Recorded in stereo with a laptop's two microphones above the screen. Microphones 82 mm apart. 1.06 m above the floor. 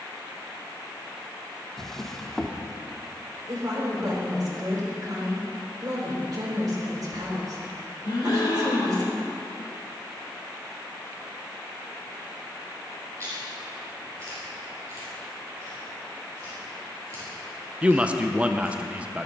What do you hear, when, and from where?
1.8 s a drawer: 5° left (ahead or behind), 0.7 m
3.5 s a woman speaking: 50° right (ahead or behind), 4.5 m
8.0 s a gasp: 75° left (ahead or behind), 4.5 m
13.2 s chewing: 40° right (ahead or behind), 5 m
17.8 s a man speaking: 15° right (ahead or behind), 0.7 m